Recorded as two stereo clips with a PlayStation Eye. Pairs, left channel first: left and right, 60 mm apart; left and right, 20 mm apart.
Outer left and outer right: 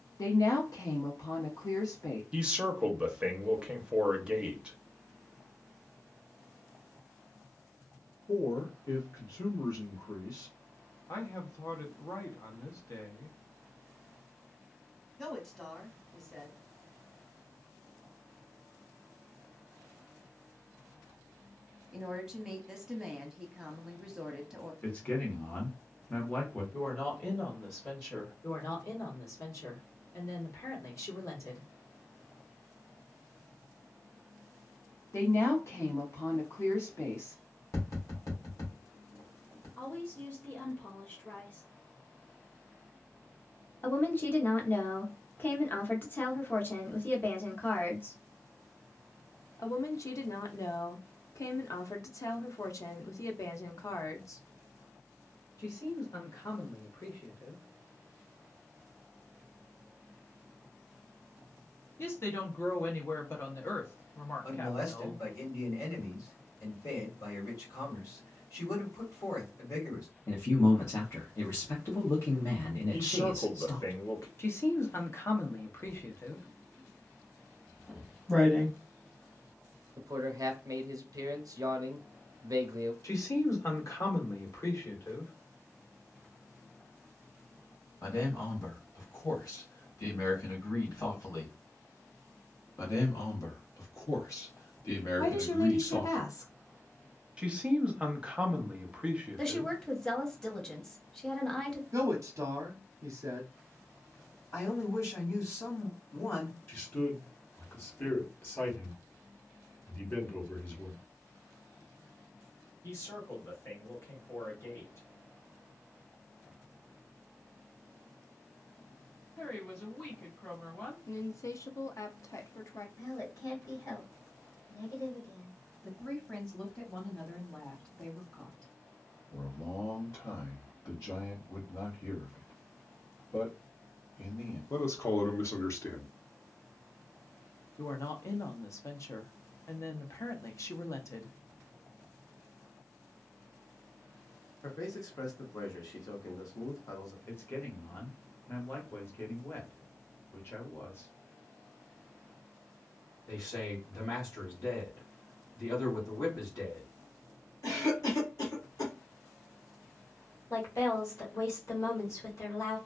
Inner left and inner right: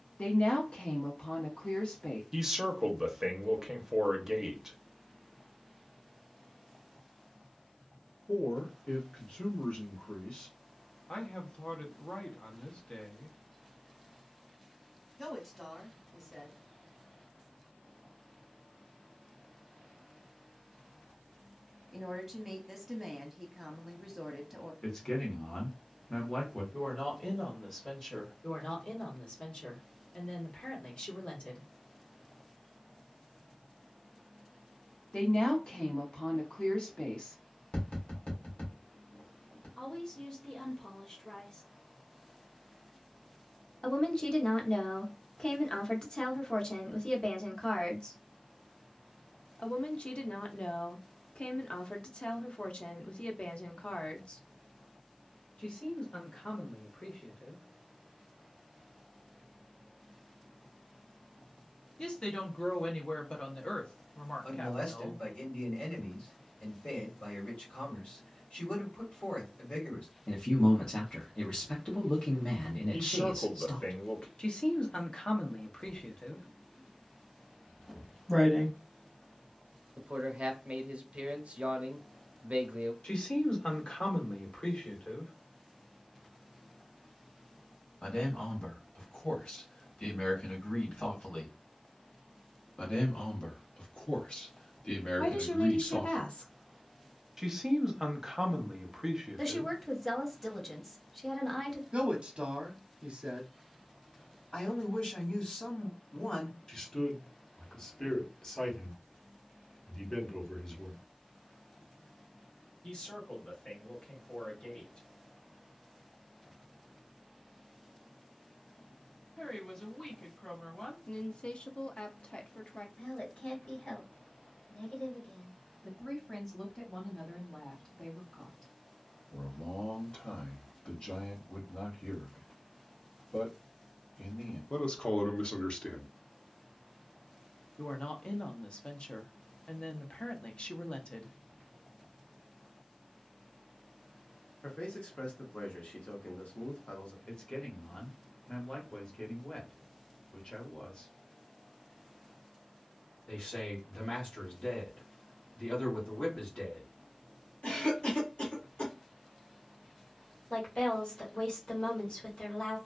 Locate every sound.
0.2 s a woman speaking: 75° left (ahead or behind), 0.6 m
2.3 s a man speaking: 15° right (ahead or behind), 0.7 m
8.3 s a man speaking: 75° left (ahead or behind), 0.9 m
11.1 s a man speaking: 60° left (ahead or behind), 0.8 m
15.2 s a man speaking: 5° left (ahead or behind), 1.1 m
21.9 s a woman speaking: 10° right (ahead or behind), 0.6 m
24.8 s a man speaking: 25° left (ahead or behind), 0.9 m
26.7 s a woman speaking: 35° left (ahead or behind), 1.0 m
28.4 s a woman speaking: 55° left (ahead or behind), 1.3 m
35.1 s a woman speaking: 50° left (ahead or behind), 0.8 m
37.7 s tapping: 60° left (ahead or behind), 1.3 m
39.8 s a woman speaking: 25° left (ahead or behind), 1.4 m
43.8 s a woman speaking: 35° left (ahead or behind), 0.7 m
49.6 s a woman speaking: 60° left (ahead or behind), 0.6 m
55.6 s a man speaking: 75° left (ahead or behind), 0.9 m
62.0 s a woman speaking: 45° left (ahead or behind), 0.9 m
64.4 s a man speaking: 75° left (ahead or behind), 1.6 m
70.3 s a man speaking: 50° left (ahead or behind), 0.7 m
72.9 s a man speaking: 75° left (ahead or behind), 1.3 m
74.4 s a man speaking: 45° left (ahead or behind), 0.7 m
75.8 s writing: 10° left (ahead or behind), 1.0 m
80.0 s a man speaking: 75° right (ahead or behind), 0.6 m
83.0 s a man speaking: 60° left (ahead or behind), 1.2 m
88.0 s a man speaking: 80° left, 1.7 m
92.8 s a man speaking: 65° left (ahead or behind), 1.1 m
95.2 s a woman speaking: 65° left (ahead or behind), 0.9 m
97.4 s a man speaking: 15° right (ahead or behind), 0.7 m
99.4 s a woman speaking: 10° left (ahead or behind), 0.8 m
101.9 s a man speaking: 65° right (ahead or behind), 0.6 m
104.5 s a man speaking: 65° left (ahead or behind), 1.5 m
106.7 s a man speaking: 35° left (ahead or behind), 1.2 m
112.8 s a man speaking: 50° left (ahead or behind), 1.3 m
119.4 s a woman speaking: 50° left (ahead or behind), 1.4 m
121.1 s a woman speaking: 55° left (ahead or behind), 0.5 m
123.0 s a woman speaking: 75° left (ahead or behind), 1.7 m
125.8 s a woman speaking: 30° left (ahead or behind), 1.0 m
129.3 s a man speaking: 75° left (ahead or behind), 1.1 m
134.7 s a man speaking: 50° left (ahead or behind), 0.7 m
137.8 s a woman speaking: 55° left (ahead or behind), 0.5 m
144.6 s a man speaking: 85° left, 0.8 m
147.3 s a man speaking: 40° left (ahead or behind), 1.1 m
153.3 s a man speaking: 80° left, 1.4 m
157.6 s a cough: 85° left, 1.7 m
160.5 s a woman speaking: 60° left (ahead or behind), 1.3 m